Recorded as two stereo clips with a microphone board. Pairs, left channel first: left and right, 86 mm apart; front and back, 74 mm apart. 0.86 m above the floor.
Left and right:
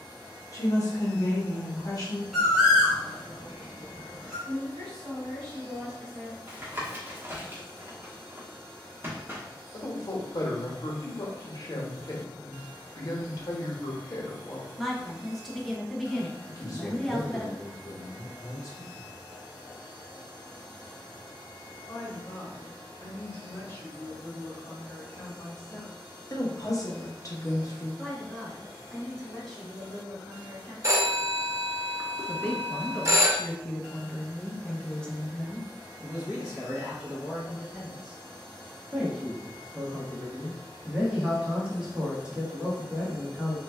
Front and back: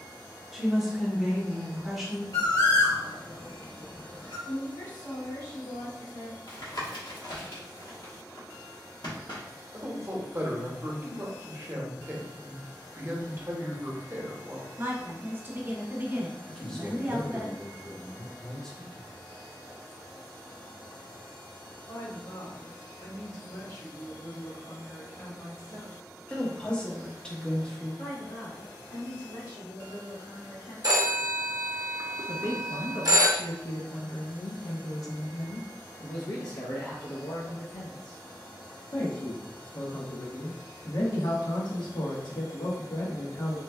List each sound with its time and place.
0.5 s a woman speaking: 95° left, 0.9 m
2.3 s a bird: 5° right, 1.4 m
4.5 s a woman speaking: 10° left, 1.5 m
6.5 s tapping: 25° right, 1.0 m
9.7 s a man speaking: 130° left, 0.8 m
14.8 s a woman speaking: 175° left, 0.6 m
16.5 s a man speaking: 75° left, 0.9 m
21.9 s a woman speaking: 25° left, 1.6 m
26.3 s a woman speaking: 70° left, 0.7 m
28.0 s a woman speaking: 5° left, 1.5 m
30.8 s a phone ringing: 145° right, 0.6 m
32.3 s a woman speaking: 15° left, 0.6 m
36.0 s a man speaking: 10° right, 0.7 m
38.9 s a man speaking: 10° right, 1.0 m